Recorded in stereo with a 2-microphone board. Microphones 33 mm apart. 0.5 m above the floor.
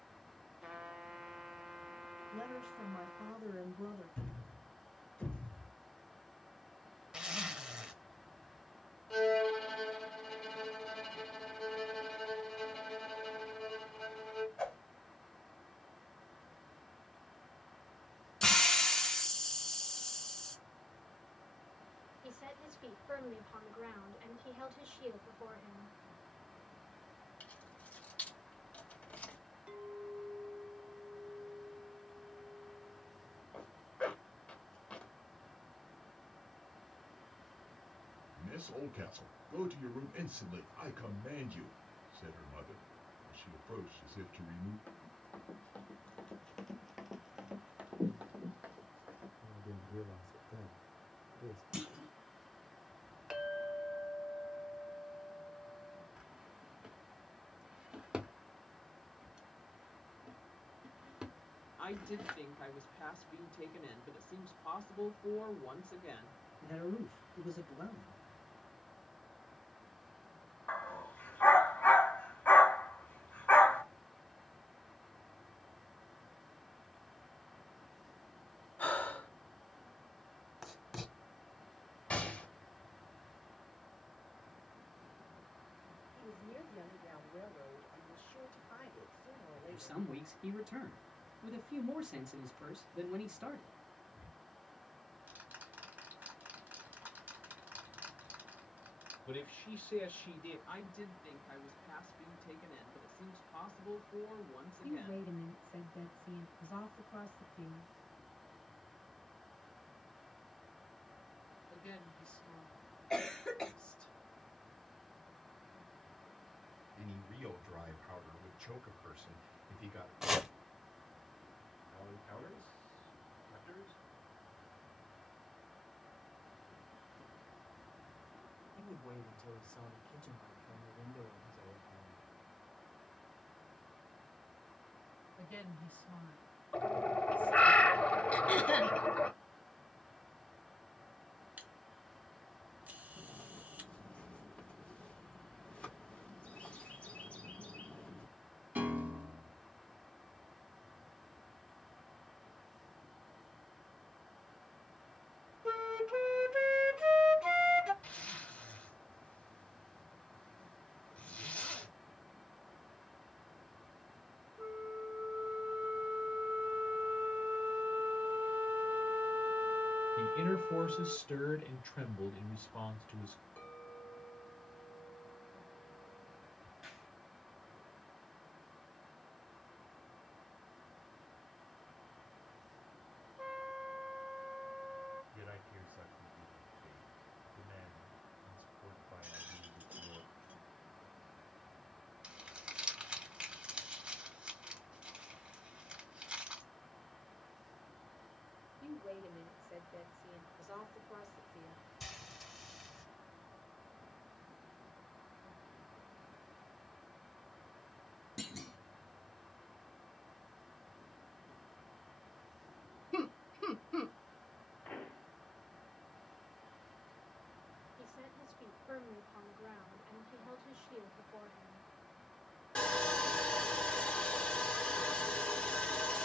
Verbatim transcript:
Letters from my father and brother. He set his feet firmly upon the ground, and he held his shield before him. Miss Oldcastle, go to your room instantly. I command you, said her mother, as she approached as if to remove... I didn't realize it then. It is. I did think I was past being taken in, but it seems possible for once again. It had a roof. It was a dwelling. He was near the Underground Railroad and was sure to find it sooner or later. For some weeks, he returned, with a few more cents in his purse than when he started. But if she says she did, I did think I was past being taken in, but it seems possible for once again. You wait a minute, said Betsy, and was off across the pier. Again, he smiled. Any real dry powder would choke a person if he got it. Alan counters? Actors? He would wait until he saw the kitchen light from the window of his old home. Again, he smiled. Inner forces stirred and trembled in response to his... Yet I tearsuck deeply with faith. The men, unsupported by ideas of war. You wait a minute, said Betsy, and was off across the field. He set his feet firmly upon the ground, and he held his shield before him.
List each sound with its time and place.
0.6 s a trumpet: 20° right (ahead or behind), 1.0 m
2.3 s a woman speaking: 20° right (ahead or behind), 0.6 m
4.2 s a thud: 40° left (ahead or behind), 0.8 m
7.1 s a zipper: 25° right (ahead or behind), 0.8 m
9.1 s a violin: 10° left (ahead or behind), 0.5 m
14.6 s a whoosh: 25° left (ahead or behind), 1.0 m
18.4 s a hiss: 15° left (ahead or behind), 0.6 m
22.2 s a woman speaking: 35° right (ahead or behind), 1.2 m
27.4 s keys jangling: 50° left (ahead or behind), 1.2 m
29.7 s a clink: 40° right (ahead or behind), 0.8 m
33.5 s a zipper: 35° left (ahead or behind), 1.2 m
38.4 s a man speaking: 55° right (ahead or behind), 1.6 m
44.9 s running footsteps: 65° left (ahead or behind), 1.3 m; by 49.3 s 65° right (ahead or behind), 1.4 m
49.4 s a man speaking: 5° left (ahead or behind), 1.1 m
51.7 s a clunk: 25° right (ahead or behind), 1.3 m
53.3 s a clink: 25° right (ahead or behind), 0.9 m
56.2 s a drawer: 30° right (ahead or behind), 0.7 m
61.8 s a woman speaking: 35° left (ahead or behind), 0.8 m
66.6 s a man speaking: 10° left (ahead or behind), 0.7 m
70.7 s a dog barking: 85° left, 1.5 m
78.8 s breathing: 65° left (ahead or behind), 0.8 m
80.6 s writing: centre (ahead or behind), 0.8 m
82.1 s a gunshot: 45° left (ahead or behind), 2.0 m
86.2 s a woman speaking: 50° left (ahead or behind), 1.9 m
89.6 s a man speaking: 20° right (ahead or behind), 1.1 m
94.2 s ticking: 85° right, 1.2 m
99.3 s a man speaking: 60° left (ahead or behind), 1.8 m
100.7 s a woman speaking: 40° left (ahead or behind), 1.4 m
104.8 s a woman speaking: 65° left (ahead or behind), 1.8 m
111.7 s a woman speaking: 30° left (ahead or behind), 1.7 m
113.1 s a cough: 15° left (ahead or behind), 1.0 m
117.0 s a man speaking: 20° right (ahead or behind), 1.4 m
120.2 s chopping: 15° right (ahead or behind), 0.7 m
121.9 s a man speaking: 40° left (ahead or behind), 1.7 m
128.8 s a man speaking: 35° left (ahead or behind), 1.0 m
135.4 s a woman speaking: 55° left (ahead or behind), 1.9 m
136.7 s a bird: 40° left (ahead or behind), 0.5 m
138.3 s throat clearing: 50° left (ahead or behind), 0.5 m
141.6 s a camera shutter: 55° right (ahead or behind), 1.0 m
143.2 s a bird: 40° left (ahead or behind), 1.7 m
148.8 s a piano: 75° right (ahead or behind), 0.8 m
155.7 s a flute: 25° right (ahead or behind), 0.6 m
158.0 s a zipper: 45° left (ahead or behind), 2 m
164.6 s a flute: 85° right, 0.7 m
170.2 s a man speaking: 50° left (ahead or behind), 1.7 m
173.6 s a clink: 70° left (ahead or behind), 1.1 m
176.6 s a crack: 10° right (ahead or behind), 1.3 m
183.4 s a trumpet: 15° right (ahead or behind), 0.7 m
185.3 s a man speaking: 55° right (ahead or behind), 1.5 m
189.2 s a rattle: 55° right (ahead or behind), 0.6 m
192.2 s crumpling: 35° right (ahead or behind), 1.4 m
198.8 s a woman speaking: 10° right (ahead or behind), 0.9 m
202.0 s frying: 5° right (ahead or behind), 0.7 m
208.4 s a clunk: centre (ahead or behind), 0.5 m
213.1 s laughter: 15° left (ahead or behind), 0.7 m
214.8 s a pop: 75° left (ahead or behind), 1.5 m
218.0 s a woman speaking: 30° right (ahead or behind), 1.2 m
222.8 s sawing: 35° left (ahead or behind), 1.5 m